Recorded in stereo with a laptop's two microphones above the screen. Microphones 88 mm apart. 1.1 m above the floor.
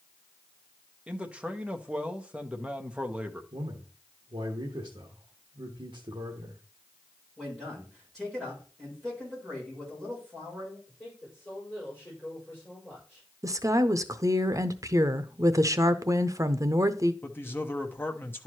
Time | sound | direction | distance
1.1 | a man speaking | 10° right (ahead or behind) | 0.6 m
3.5 | a man speaking | 70° right (ahead or behind) | 1.1 m
7.4 | a man speaking | 5° left (ahead or behind) | 4 m
10.9 | a woman speaking | 25° left (ahead or behind) | 4.5 m
13.4 | a woman speaking | 40° right (ahead or behind) | 0.6 m
17.2 | a man speaking | 25° left (ahead or behind) | 0.8 m